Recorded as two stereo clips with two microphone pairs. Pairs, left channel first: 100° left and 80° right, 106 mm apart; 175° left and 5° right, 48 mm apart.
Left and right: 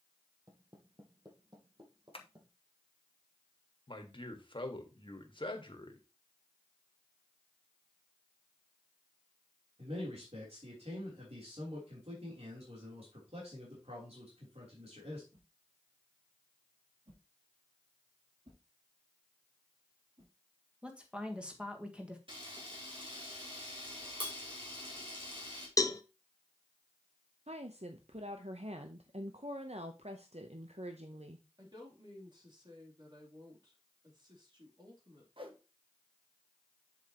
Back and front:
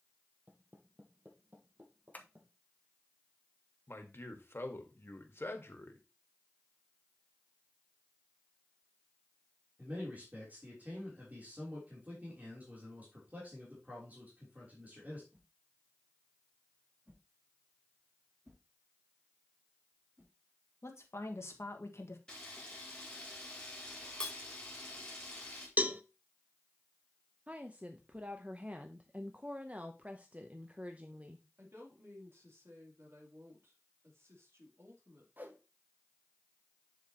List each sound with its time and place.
0.5 s footsteps: 45° right, 2.5 m
2.1 s tapping: 120° left, 0.8 m
3.9 s a man speaking: 135° left, 1.5 m
9.8 s a man speaking: 65° right, 3 m
15.3 s a whoosh: 65° right, 3 m
20.8 s a woman speaking: 165° right, 1.6 m
22.3 s a camera shutter: 115° right, 3 m
25.8 s a cowbell: 45° left, 0.5 m
27.5 s a woman speaking: 70° right, 0.7 m
31.6 s a woman speaking: 35° right, 3 m
35.4 s a whoosh: 55° right, 1.3 m